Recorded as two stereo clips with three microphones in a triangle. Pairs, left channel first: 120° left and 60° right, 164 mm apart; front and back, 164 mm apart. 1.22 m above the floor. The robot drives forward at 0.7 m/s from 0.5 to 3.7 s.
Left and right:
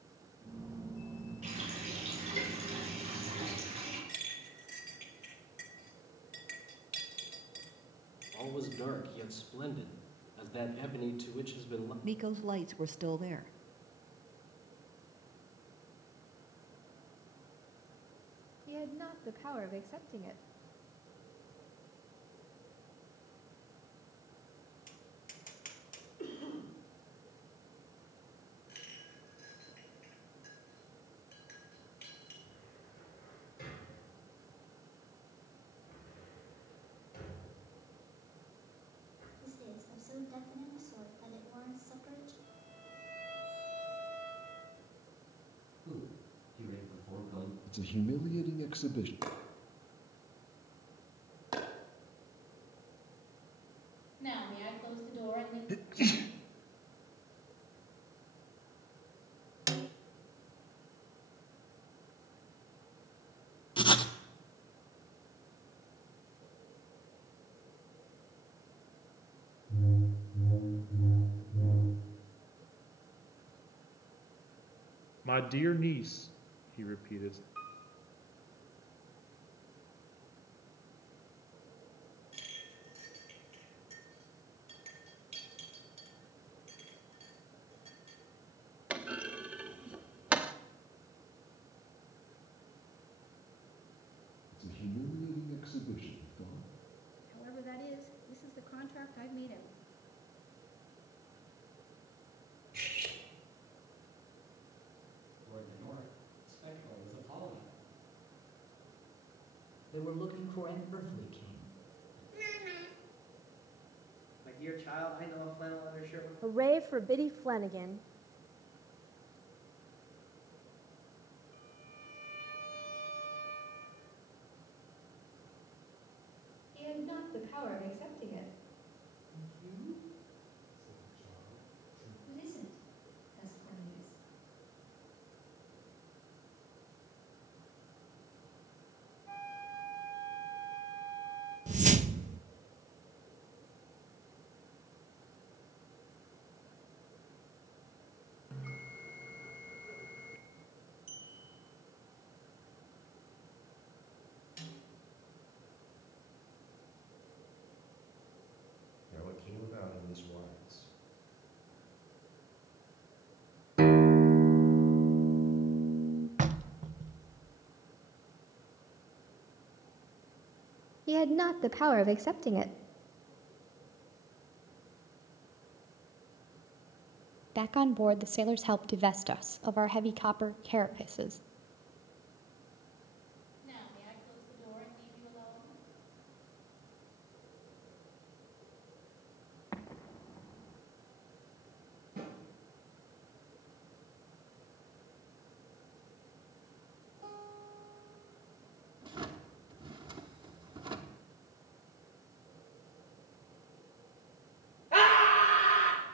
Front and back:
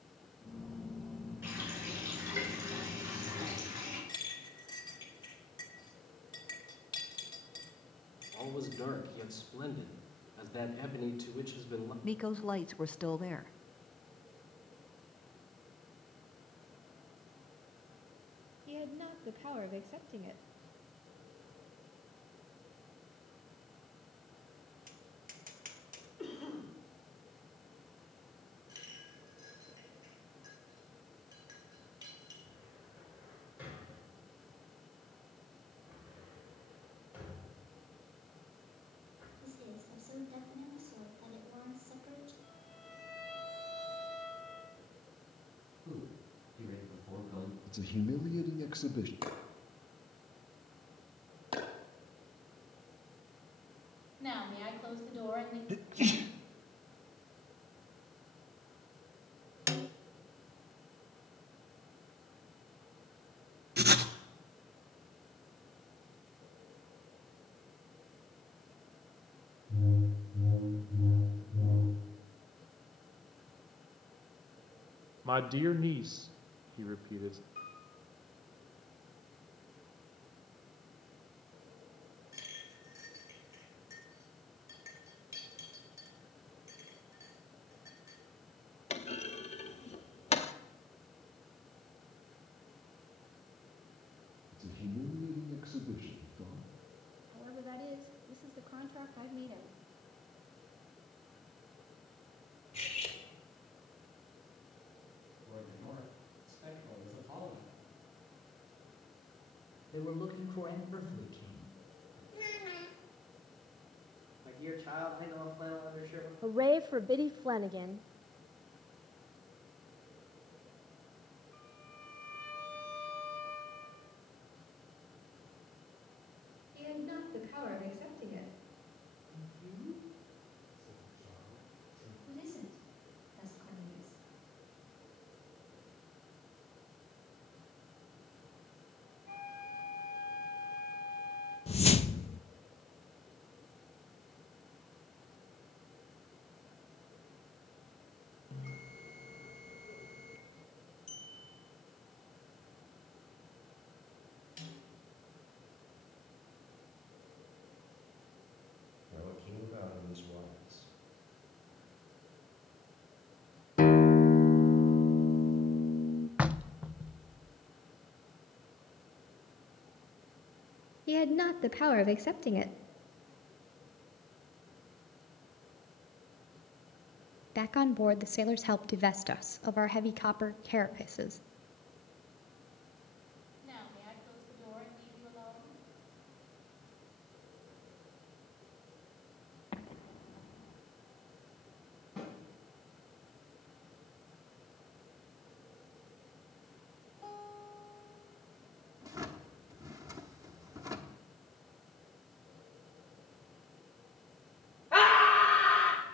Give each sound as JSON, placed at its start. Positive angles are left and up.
{"t": 1.4, "sound": "a running tap", "azimuth_deg": -105, "distance_m": 9.5}
{"t": 4.1, "sound": "a clink", "azimuth_deg": -65, "distance_m": 3.0}
{"t": 8.3, "sound": "a man speaking", "azimuth_deg": 65, "distance_m": 2.5}
{"t": 12.0, "sound": "a woman speaking", "azimuth_deg": -85, "distance_m": 0.7}
{"t": 18.7, "sound": "a woman speaking", "azimuth_deg": -135, "distance_m": 1.2}
{"t": 24.9, "sound": "tapping", "azimuth_deg": 150, "distance_m": 1.7}
{"t": 26.2, "sound": "a cough", "azimuth_deg": 90, "distance_m": 4.5}
{"t": 28.7, "sound": "a clink", "azimuth_deg": 115, "distance_m": 4.5}
{"t": 32.5, "sound": "a cupboard door", "azimuth_deg": 100, "distance_m": 6.5}
{"t": 39.4, "sound": "a woman speaking", "azimuth_deg": -125, "distance_m": 5.0}
{"t": 42.4, "sound": "a violin", "azimuth_deg": -90, "distance_m": 4.5}
{"t": 45.9, "sound": "a man speaking", "azimuth_deg": -115, "distance_m": 8.0}
{"t": 47.7, "sound": "a man speaking", "azimuth_deg": 65, "distance_m": 1.2}
{"t": 49.2, "sound": "chopping", "azimuth_deg": -125, "distance_m": 3.5}
{"t": 54.2, "sound": "a woman speaking", "azimuth_deg": 85, "distance_m": 6.0}
{"t": 55.7, "sound": "a sneeze", "azimuth_deg": 135, "distance_m": 1.2}
{"t": 59.7, "sound": "a snare drum", "azimuth_deg": -115, "distance_m": 0.6}
{"t": 63.8, "sound": "writing", "azimuth_deg": 175, "distance_m": 0.7}
{"t": 69.7, "sound": "a whoosh", "azimuth_deg": 125, "distance_m": 8.5}
{"t": 75.2, "sound": "a man speaking", "azimuth_deg": 115, "distance_m": 0.9}
{"t": 77.5, "sound": "a piano", "azimuth_deg": -150, "distance_m": 3.5}
{"t": 82.3, "sound": "a clink", "azimuth_deg": -110, "distance_m": 3.5}
{"t": 88.9, "sound": "a clunk", "azimuth_deg": 20, "distance_m": 0.8}
{"t": 94.5, "sound": "a man speaking", "azimuth_deg": 115, "distance_m": 2.0}
{"t": 97.2, "sound": "a woman speaking", "azimuth_deg": 120, "distance_m": 1.8}
{"t": 102.7, "sound": "cutlery clinking", "azimuth_deg": -50, "distance_m": 3.0}
{"t": 105.5, "sound": "a man speaking", "azimuth_deg": -115, "distance_m": 8.0}
{"t": 109.9, "sound": "a man speaking", "azimuth_deg": 65, "distance_m": 3.5}
{"t": 112.3, "sound": "a child speaking", "azimuth_deg": -60, "distance_m": 2.5}
{"t": 114.4, "sound": "a man speaking", "azimuth_deg": 120, "distance_m": 3.0}
{"t": 116.4, "sound": "a woman speaking", "azimuth_deg": -120, "distance_m": 0.6}
{"t": 121.5, "sound": "a violin", "azimuth_deg": 80, "distance_m": 2.5}
{"t": 126.7, "sound": "a woman speaking", "azimuth_deg": 170, "distance_m": 5.0}
{"t": 129.3, "sound": "a man speaking", "azimuth_deg": -110, "distance_m": 3.5}
{"t": 132.3, "sound": "a woman speaking", "azimuth_deg": 85, "distance_m": 6.0}
{"t": 139.3, "sound": "a flute", "azimuth_deg": -170, "distance_m": 5.0}
{"t": 141.7, "sound": "a whoosh", "azimuth_deg": -40, "distance_m": 0.5}
{"t": 148.5, "sound": "a bell", "azimuth_deg": 40, "distance_m": 2.0}
{"t": 151.1, "sound": "a clink", "azimuth_deg": -85, "distance_m": 3.0}
{"t": 154.6, "sound": "a snare drum", "azimuth_deg": 145, "distance_m": 6.0}
{"t": 159.1, "sound": "a man speaking", "azimuth_deg": 130, "distance_m": 5.0}
{"t": 163.8, "sound": "a guitar", "azimuth_deg": -35, "distance_m": 0.8}
{"t": 166.4, "sound": "knocking", "azimuth_deg": -100, "distance_m": 0.5}
{"t": 171.1, "sound": "a woman speaking", "azimuth_deg": 10, "distance_m": 0.7}
{"t": 177.6, "sound": "a woman speaking", "azimuth_deg": -5, "distance_m": 0.5}
{"t": 183.6, "sound": "a woman speaking", "azimuth_deg": 95, "distance_m": 7.5}
{"t": 189.7, "sound": "an explosion", "azimuth_deg": 50, "distance_m": 0.8}
{"t": 192.2, "sound": "a snare drum", "azimuth_deg": -90, "distance_m": 9.0}
{"t": 197.2, "sound": "a guitar", "azimuth_deg": -100, "distance_m": 10.0}
{"t": 199.0, "sound": "a drawer", "azimuth_deg": -115, "distance_m": 1.1}
{"t": 204.9, "sound": "a scream", "azimuth_deg": 80, "distance_m": 3.5}